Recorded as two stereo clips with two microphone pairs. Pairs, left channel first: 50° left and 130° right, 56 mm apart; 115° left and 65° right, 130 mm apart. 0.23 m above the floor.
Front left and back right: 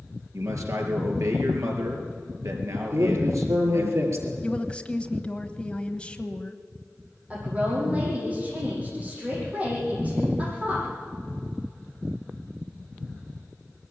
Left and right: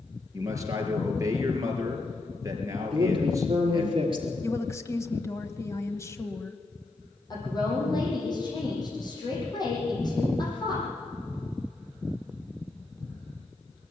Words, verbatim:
You must either obey your mother that now you is... firmly fixed. You will excuse me, Dorothy, I am sure. A grown lady is changed straightway into a hawk.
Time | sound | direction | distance
0.3 | a man speaking | 130° right | 3.5 m
2.9 | a man speaking | 110° right | 5 m
4.4 | a woman speaking | 85° left | 1.2 m
7.3 | a woman speaking | 170° left | 8.5 m